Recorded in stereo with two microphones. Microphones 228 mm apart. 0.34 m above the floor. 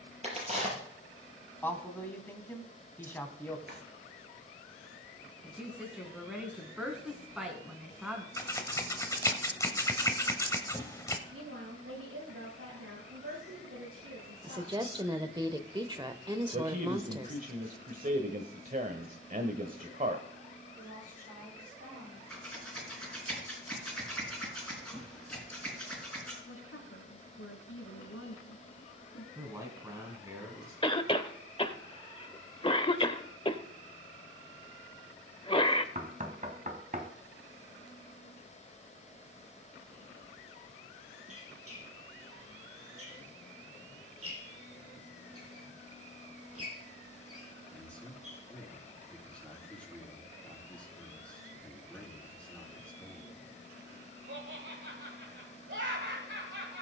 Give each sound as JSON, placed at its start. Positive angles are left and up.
{"t": 0.2, "sound": "a crack", "side_deg": -30, "distance_m": 6.0}
{"t": 1.6, "sound": "a man speaking", "side_deg": 10, "distance_m": 2.5}
{"t": 3.7, "sound": "a drawer", "side_deg": -45, "distance_m": 3.5}
{"t": 5.4, "sound": "a woman speaking", "side_deg": -5, "distance_m": 3.5}
{"t": 8.4, "sound": "scissors", "side_deg": 15, "distance_m": 1.3}
{"t": 11.3, "sound": "a woman speaking", "side_deg": -65, "distance_m": 6.0}
{"t": 14.4, "sound": "a woman speaking", "side_deg": -20, "distance_m": 0.9}
{"t": 16.5, "sound": "a man speaking", "side_deg": -40, "distance_m": 1.2}
{"t": 20.8, "sound": "a woman speaking", "side_deg": -35, "distance_m": 7.5}
{"t": 22.3, "sound": "scissors", "side_deg": 5, "distance_m": 5.0}
{"t": 26.5, "sound": "a woman speaking", "side_deg": 70, "distance_m": 3.5}
{"t": 29.4, "sound": "a man speaking", "side_deg": -15, "distance_m": 2.5}
{"t": 30.8, "sound": "a cough", "side_deg": 25, "distance_m": 1.0}
{"t": 36.0, "sound": "knocking", "side_deg": -35, "distance_m": 1.6}
{"t": 41.3, "sound": "a squeak", "side_deg": -85, "distance_m": 3.0}
{"t": 47.7, "sound": "a man speaking", "side_deg": 5, "distance_m": 4.5}
{"t": 54.3, "sound": "laughter", "side_deg": -55, "distance_m": 1.5}